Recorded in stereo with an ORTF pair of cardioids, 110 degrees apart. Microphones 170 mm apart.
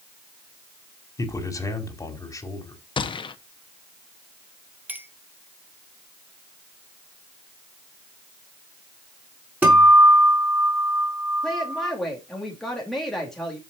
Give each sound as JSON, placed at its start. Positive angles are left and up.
{"t": 1.2, "sound": "a man speaking", "azimuth_deg": 20, "distance_m": 4.5}
{"t": 3.0, "sound": "a gunshot", "azimuth_deg": 30, "distance_m": 1.2}
{"t": 4.9, "sound": "a clink", "azimuth_deg": -10, "distance_m": 2.5}
{"t": 9.6, "sound": "a guitar", "azimuth_deg": -10, "distance_m": 6.5}
{"t": 11.4, "sound": "a woman speaking", "azimuth_deg": 5, "distance_m": 3.5}